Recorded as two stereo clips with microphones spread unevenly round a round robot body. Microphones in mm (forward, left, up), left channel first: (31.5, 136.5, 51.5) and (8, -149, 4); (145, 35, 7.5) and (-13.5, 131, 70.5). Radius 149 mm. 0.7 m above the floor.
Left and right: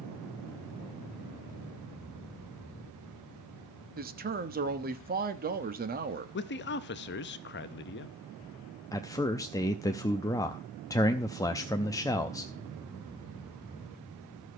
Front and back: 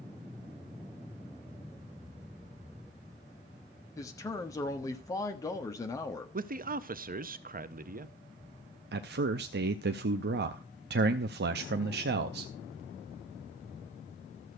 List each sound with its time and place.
4.0 s a man speaking: 70° right, 1.2 m
6.3 s a man speaking: 115° left, 0.8 m
8.9 s a man speaking: 170° left, 0.5 m